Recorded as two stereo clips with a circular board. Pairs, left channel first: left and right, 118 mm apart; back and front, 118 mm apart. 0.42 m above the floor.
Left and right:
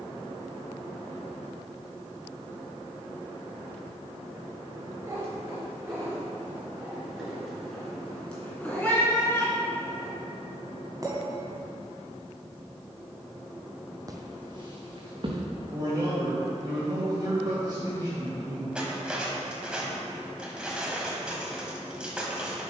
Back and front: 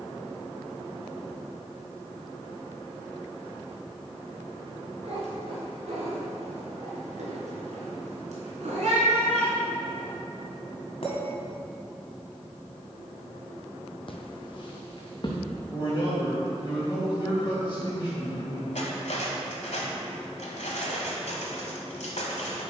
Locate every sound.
5.0 s a cat meowing: 25° right, 3 m; by 10.1 s 30° left, 2.5 m
11.0 s a clink: 150° right, 1.8 m
14.1 s footsteps: 145° right, 0.9 m; by 15.4 s 130° right, 2 m
15.7 s a man speaking: 135° right, 2.5 m
18.8 s cutlery clinking: 170° right, 1.3 m